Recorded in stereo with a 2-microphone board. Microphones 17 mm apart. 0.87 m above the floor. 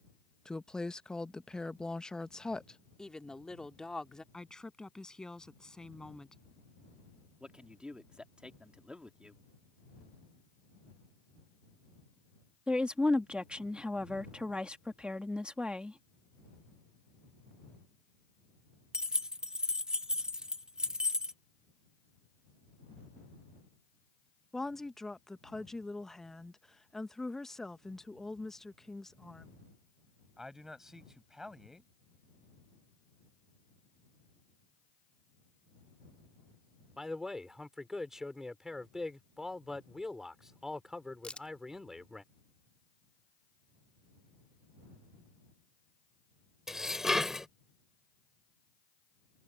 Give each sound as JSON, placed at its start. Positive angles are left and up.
{"t": 0.5, "sound": "a woman speaking", "side_deg": 45}
{"t": 3.0, "sound": "a woman speaking", "side_deg": 35}
{"t": 4.3, "sound": "a woman speaking", "side_deg": 35}
{"t": 7.4, "sound": "a man speaking", "side_deg": -60}
{"t": 12.7, "sound": "a woman speaking", "side_deg": -60}
{"t": 18.9, "sound": "keys jangling", "side_deg": -45}
{"t": 24.5, "sound": "a woman speaking", "side_deg": 25}
{"t": 30.4, "sound": "a man speaking", "side_deg": -20}
{"t": 37.0, "sound": "a man speaking", "side_deg": -25}
{"t": 41.2, "sound": "a crack", "side_deg": 70}
{"t": 46.7, "sound": "dishes clattering", "side_deg": -20}